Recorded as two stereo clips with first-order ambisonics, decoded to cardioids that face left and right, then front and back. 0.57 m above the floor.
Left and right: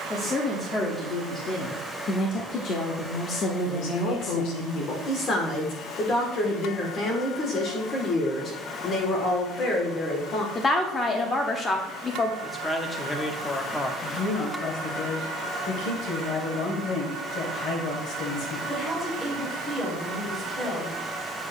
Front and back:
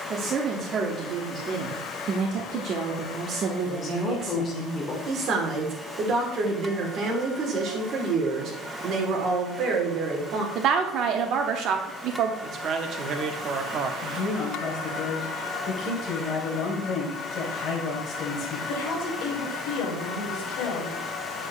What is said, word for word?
The servants hurried to do his bidding. He went up to Job and wrestled with his very evil. Besides, the doctor had been her family physician for years, and they were all very, very fond. The battle cry in a barber shop before... It's rather too heavy for a car. Do not trust the bird. The key to it had a long ring that high rocks didn't speak. But how did Abel feel when he was killed?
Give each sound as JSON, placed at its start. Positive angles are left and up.
{"t": 0.1, "sound": "a woman speaking", "azimuth_deg": 145, "distance_m": 1.1}
{"t": 2.1, "sound": "a woman speaking", "azimuth_deg": 135, "distance_m": 0.9}
{"t": 3.6, "sound": "a woman speaking", "azimuth_deg": 65, "distance_m": 1.6}
{"t": 5.1, "sound": "a woman speaking", "azimuth_deg": 140, "distance_m": 1.9}
{"t": 10.6, "sound": "a woman speaking", "azimuth_deg": 155, "distance_m": 1.1}
{"t": 12.4, "sound": "a man speaking", "azimuth_deg": 160, "distance_m": 0.8}
{"t": 14.0, "sound": "a woman speaking", "azimuth_deg": 50, "distance_m": 2.5}
{"t": 18.7, "sound": "a woman speaking", "azimuth_deg": 10, "distance_m": 2.5}